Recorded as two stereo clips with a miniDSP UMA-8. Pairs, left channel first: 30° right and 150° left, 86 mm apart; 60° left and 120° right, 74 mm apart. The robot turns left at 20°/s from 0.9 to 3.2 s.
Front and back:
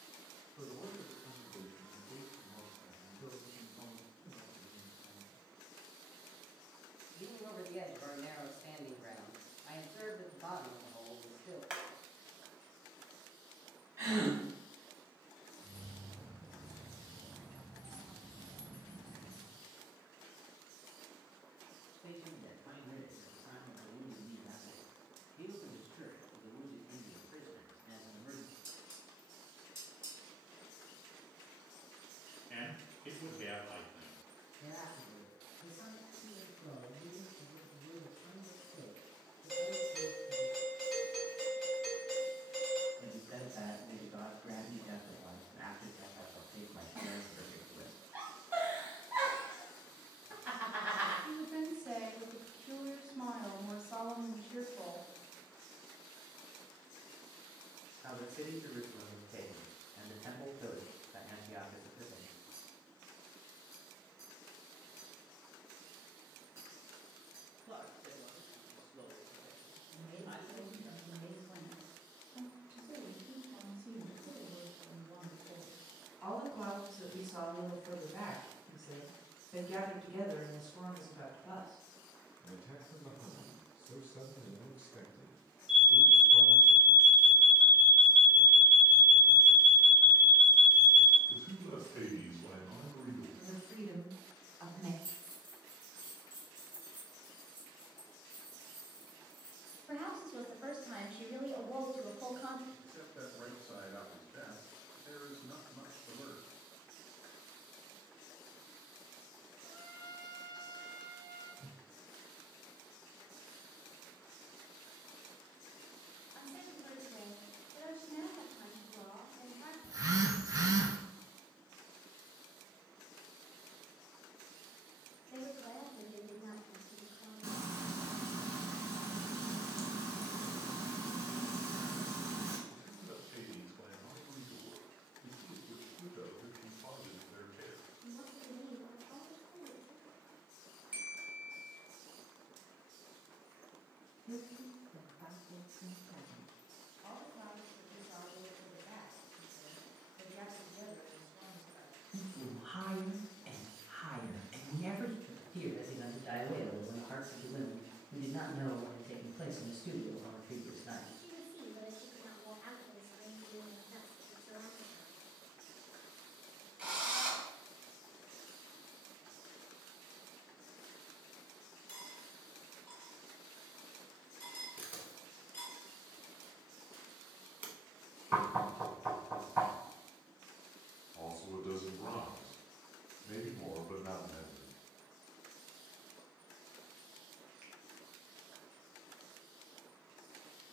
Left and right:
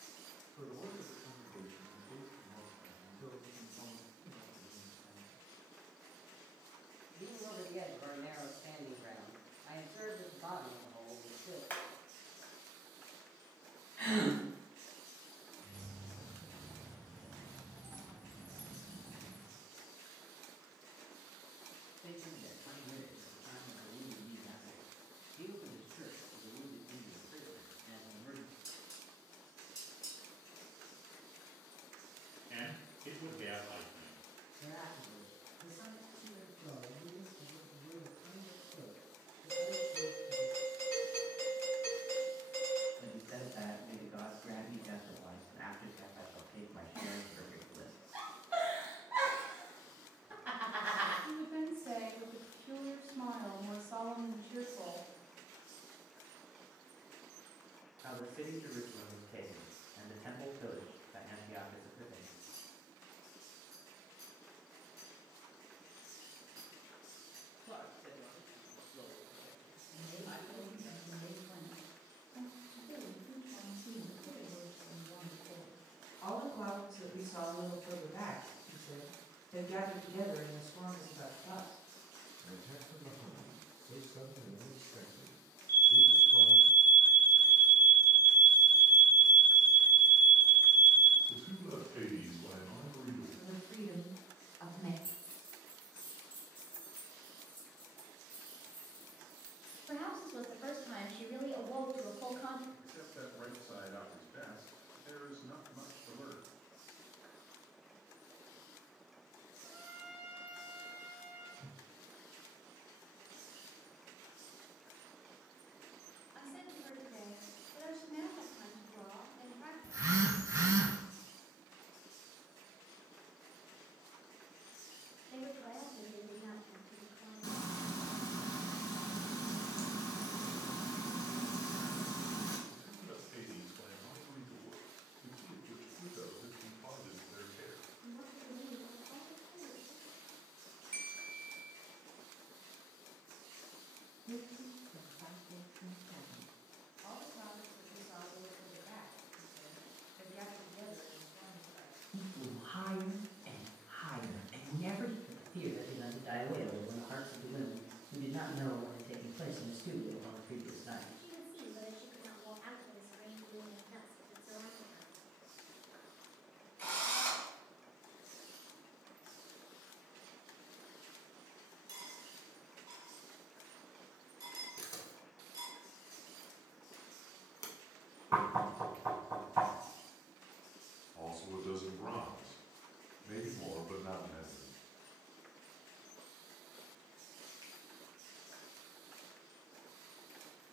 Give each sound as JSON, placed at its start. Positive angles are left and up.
{"t": 0.6, "sound": "a man speaking", "azimuth_deg": 40, "distance_m": 1.6}
{"t": 7.2, "sound": "a man speaking", "azimuth_deg": -105, "distance_m": 1.2}
{"t": 11.7, "sound": "hammering", "azimuth_deg": 75, "distance_m": 0.7}
{"t": 14.0, "sound": "a gasp", "azimuth_deg": 110, "distance_m": 1.6}
{"t": 15.6, "sound": "keys jangling", "azimuth_deg": 115, "distance_m": 1.7}
{"t": 22.0, "sound": "a man speaking", "azimuth_deg": 120, "distance_m": 1.2}
{"t": 28.6, "sound": "dishes clattering", "azimuth_deg": 95, "distance_m": 2.5}
{"t": 32.5, "sound": "a man speaking", "azimuth_deg": -115, "distance_m": 1.7}
{"t": 34.6, "sound": "a man speaking", "azimuth_deg": 30, "distance_m": 1.7}
{"t": 39.5, "sound": "a doorbell", "azimuth_deg": 60, "distance_m": 1.7}
{"t": 43.0, "sound": "a man speaking", "azimuth_deg": 115, "distance_m": 2.0}
{"t": 47.0, "sound": "a giggle", "azimuth_deg": -165, "distance_m": 1.3}
{"t": 51.2, "sound": "a woman speaking", "azimuth_deg": -140, "distance_m": 1.2}
{"t": 58.0, "sound": "a man speaking", "azimuth_deg": 180, "distance_m": 1.1}
{"t": 62.5, "sound": "a clink", "azimuth_deg": -160, "distance_m": 1.4}
{"t": 67.7, "sound": "a man speaking", "azimuth_deg": 145, "distance_m": 2.0}
{"t": 69.9, "sound": "a woman speaking", "azimuth_deg": 100, "distance_m": 1.6}
{"t": 76.2, "sound": "a woman speaking", "azimuth_deg": 65, "distance_m": 1.4}
{"t": 82.4, "sound": "a man speaking", "azimuth_deg": -140, "distance_m": 2.0}
{"t": 85.7, "sound": "an alarm", "azimuth_deg": 85, "distance_m": 1.6}
{"t": 91.3, "sound": "a man speaking", "azimuth_deg": 170, "distance_m": 2.0}
{"t": 93.4, "sound": "a woman speaking", "azimuth_deg": 90, "distance_m": 1.6}
{"t": 95.0, "sound": "keys jangling", "azimuth_deg": 125, "distance_m": 1.9}
{"t": 99.9, "sound": "a woman speaking", "azimuth_deg": 105, "distance_m": 1.0}
{"t": 102.7, "sound": "a man speaking", "azimuth_deg": 100, "distance_m": 1.5}
{"t": 109.6, "sound": "a trumpet", "azimuth_deg": 175, "distance_m": 1.2}
{"t": 111.6, "sound": "a whoosh", "azimuth_deg": 120, "distance_m": 1.5}
{"t": 116.3, "sound": "a woman speaking", "azimuth_deg": -15, "distance_m": 1.0}
{"t": 119.8, "sound": "a phone buzzing", "azimuth_deg": -165, "distance_m": 0.5}
{"t": 125.3, "sound": "a woman speaking", "azimuth_deg": -20, "distance_m": 1.5}
{"t": 127.4, "sound": "frying", "azimuth_deg": 95, "distance_m": 0.8}
{"t": 132.7, "sound": "a man speaking", "azimuth_deg": 170, "distance_m": 1.0}
{"t": 138.0, "sound": "a woman speaking", "azimuth_deg": -170, "distance_m": 1.0}
{"t": 140.9, "sound": "a bell", "azimuth_deg": 105, "distance_m": 1.5}
{"t": 144.3, "sound": "a woman speaking", "azimuth_deg": -155, "distance_m": 2.0}
{"t": 147.0, "sound": "a woman speaking", "azimuth_deg": 135, "distance_m": 1.1}
{"t": 152.1, "sound": "a woman speaking", "azimuth_deg": 65, "distance_m": 0.9}
{"t": 155.3, "sound": "a man speaking", "azimuth_deg": -95, "distance_m": 1.4}
{"t": 161.2, "sound": "a woman speaking", "azimuth_deg": -175, "distance_m": 1.6}
{"t": 166.8, "sound": "a drill", "azimuth_deg": 90, "distance_m": 0.9}
{"t": 171.9, "sound": "cutlery clinking", "azimuth_deg": -110, "distance_m": 1.3}
{"t": 174.8, "sound": "a camera shutter", "azimuth_deg": 85, "distance_m": 0.8}
{"t": 178.3, "sound": "knocking", "azimuth_deg": -150, "distance_m": 1.8}
{"t": 181.2, "sound": "a man speaking", "azimuth_deg": -25, "distance_m": 1.1}
{"t": 187.6, "sound": "a finger snap", "azimuth_deg": -130, "distance_m": 1.8}